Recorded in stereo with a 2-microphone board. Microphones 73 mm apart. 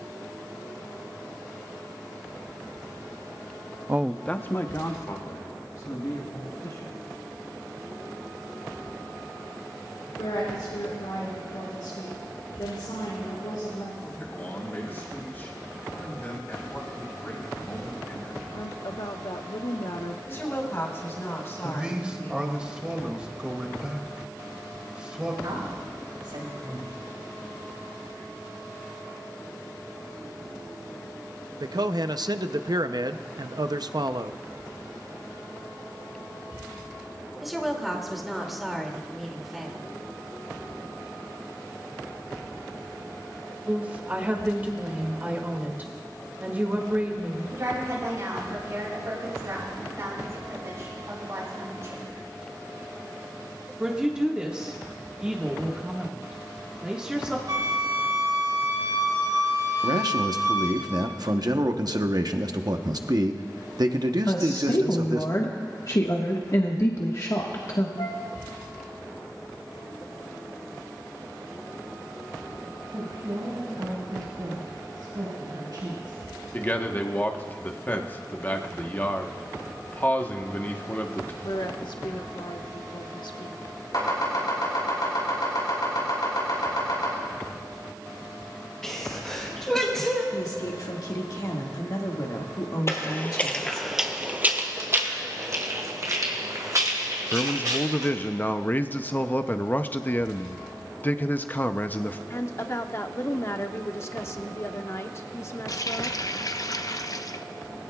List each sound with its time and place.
3.9 s a man speaking: 35° right (ahead or behind), 0.5 m; by 7.0 s 55° left (ahead or behind), 4.5 m
10.2 s a woman speaking: 80° left, 4.5 m
14.0 s a man speaking: 30° left (ahead or behind), 3.5 m
18.5 s a woman speaking: 65° left (ahead or behind), 0.7 m
20.3 s a woman speaking: 35° left (ahead or behind), 4 m
21.6 s a man speaking: 15° right (ahead or behind), 2 m
25.4 s a woman speaking: 80° right, 7.5 m
31.6 s a man speaking: 65° right (ahead or behind), 0.5 m
37.4 s a woman speaking: centre (ahead or behind), 2.5 m
43.6 s a woman speaking: 25° right (ahead or behind), 2 m
47.5 s a woman speaking: 40° right (ahead or behind), 8 m
53.8 s a woman speaking: 15° right (ahead or behind), 1.5 m
57.5 s a flute: 60° right (ahead or behind), 6.5 m
59.8 s a man speaking: 60° right (ahead or behind), 0.9 m
64.3 s a woman speaking: 45° left (ahead or behind), 1.5 m
68.0 s a flute: 80° left, 2 m
72.9 s a woman speaking: 70° right (ahead or behind), 4.5 m
76.5 s a man speaking: 25° left (ahead or behind), 1.1 m
81.4 s a woman speaking: 85° left, 1.3 m
83.9 s chopping: 65° left (ahead or behind), 7 m
88.8 s a sneeze: 5° left (ahead or behind), 3 m
90.3 s a woman speaking: 55° left (ahead or behind), 1.8 m
92.9 s footsteps: 40° left (ahead or behind), 1.7 m; by 98.1 s 55° right (ahead or behind), 5.5 m
97.3 s a man speaking: 25° left (ahead or behind), 0.5 m
102.3 s a woman speaking: 35° left (ahead or behind), 0.8 m
105.7 s a running tap: 50° left (ahead or behind), 0.6 m